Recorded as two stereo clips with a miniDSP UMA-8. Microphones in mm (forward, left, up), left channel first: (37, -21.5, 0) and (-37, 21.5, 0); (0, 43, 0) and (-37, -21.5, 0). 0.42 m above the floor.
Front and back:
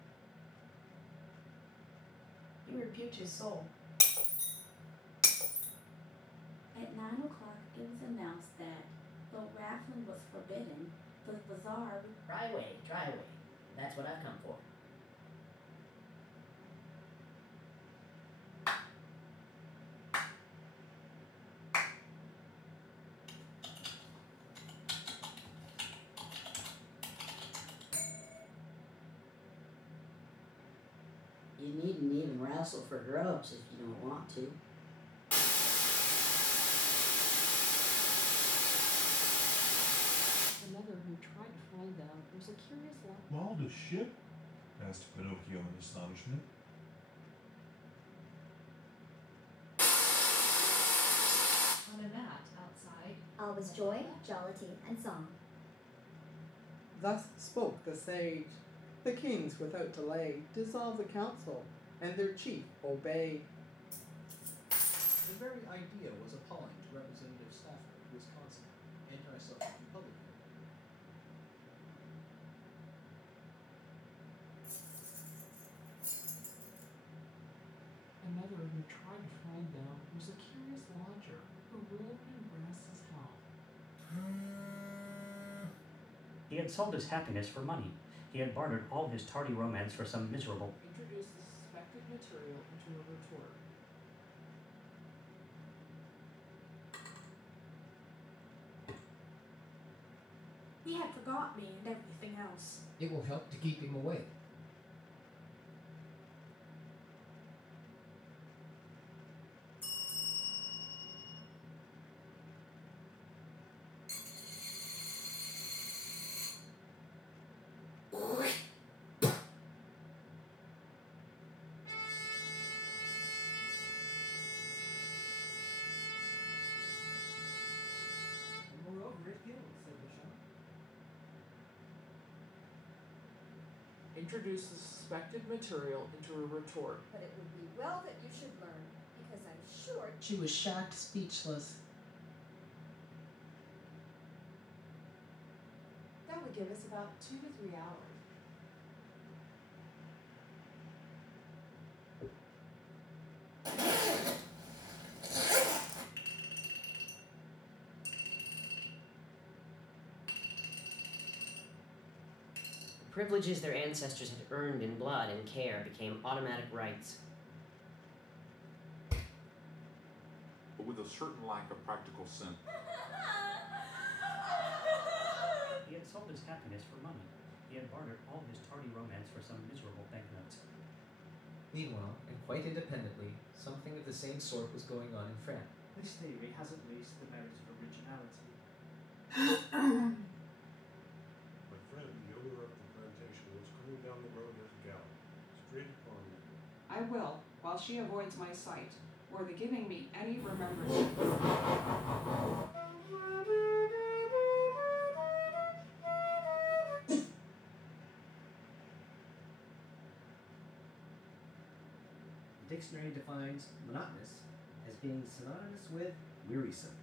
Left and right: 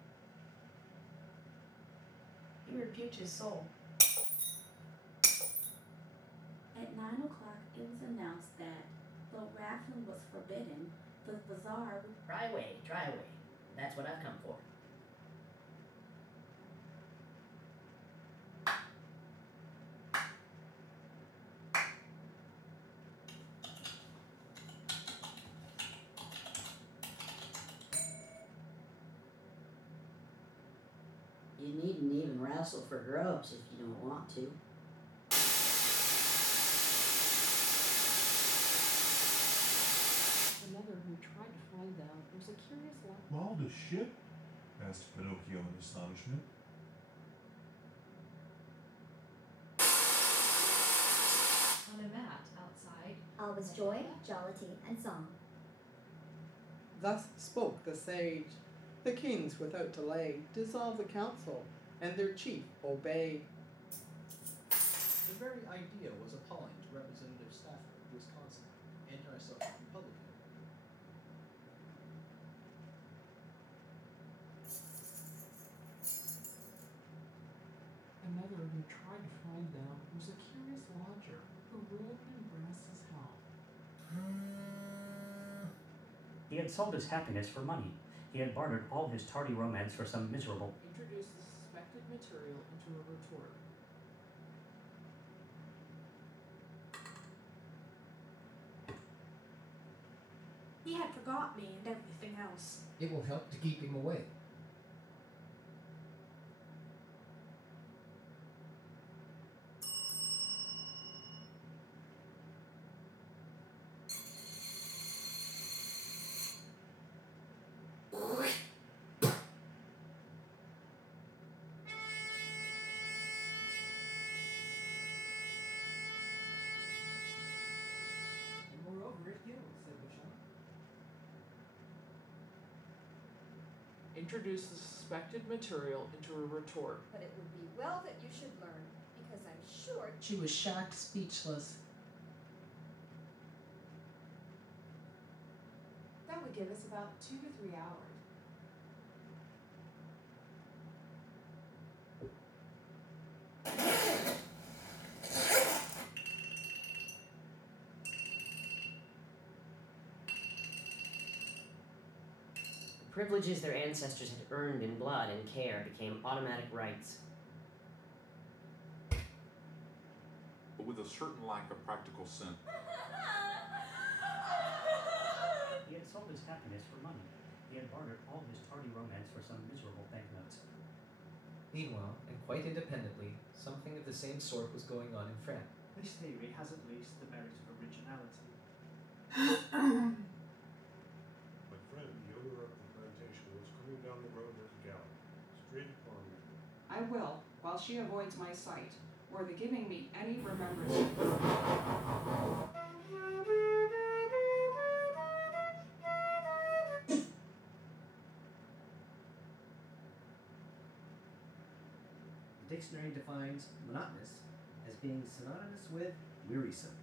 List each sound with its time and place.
2.7 s a woman speaking: 40° right, 2 m
4.0 s breaking glass: 75° right, 1.4 m
6.7 s a woman speaking: 80° right, 3.5 m
12.3 s a man speaking: 30° right, 1.5 m
18.7 s a clap: 85° right, 3 m
23.3 s typing on a keyboard: 65° left, 1.6 m
27.9 s a bell: 40° right, 1.6 m
31.6 s a man speaking: 95° left, 1.3 m
35.3 s a hiss: 15° right, 0.8 m
40.6 s a woman speaking: 30° left, 0.8 m
43.3 s a man speaking: 55° right, 3 m
49.8 s frying: 20° left, 0.6 m
51.9 s a woman speaking: 90° right, 2.5 m
53.4 s a woman speaking: 145° right, 0.9 m
57.0 s a woman speaking: 30° right, 1.0 m
63.9 s a dropped coin: 75° right, 3.5 m
65.2 s a man speaking: 60° right, 1.6 m
69.6 s dripping: 45° right, 2 m
74.6 s keys jangling: 90° left, 1.1 m
78.2 s a woman speaking: 95° right, 1.8 m
84.0 s a phone buzzing: 100° right, 1.6 m
86.5 s a man speaking: 50° left, 1.2 m
90.8 s a woman speaking: 85° right, 2.5 m
96.9 s a drawer: 25° right, 1.3 m
100.8 s a woman speaking: 20° right, 1.4 m
103.0 s a man speaking: 55° right, 3 m
109.8 s a bell: 35° left, 0.9 m
114.1 s a dropped coin: 85° right, 1.8 m
118.1 s throat clearing: 55° right, 2.5 m
121.8 s a trumpet: 75° right, 0.9 m
128.7 s a man speaking: 95° right, 2 m
134.1 s a woman speaking: 120° left, 0.9 m
137.1 s a woman speaking: 165° left, 1.0 m
140.2 s a woman speaking: 75° right, 2.5 m
146.3 s a woman speaking: 65° right, 2 m
152.2 s a dropped coin: 75° right, 2.5 m
153.7 s a zipper: 110° left, 0.6 m
156.2 s a clink: 15° left, 1.0 m
163.0 s a man speaking: 60° left, 0.9 m
169.1 s a door slam: 110° left, 1.3 m
170.8 s a man speaking: 160° left, 0.8 m
172.7 s laughter: 75° right, 2.5 m
175.9 s a man speaking: 60° left, 1.3 m
181.7 s a man speaking: 65° right, 2.0 m
185.9 s a man speaking: 15° right, 1.7 m
189.3 s throat clearing: 80° right, 1.9 m
191.7 s a man speaking: 65° right, 1.6 m
196.9 s a woman speaking: 85° right, 2.5 m
200.4 s laughter: 65° right, 2.5 m
202.7 s a flute: 30° right, 1.0 m
207.1 s a whoosh: 25° right, 1.3 m
212.6 s a man speaking: 75° right, 2.5 m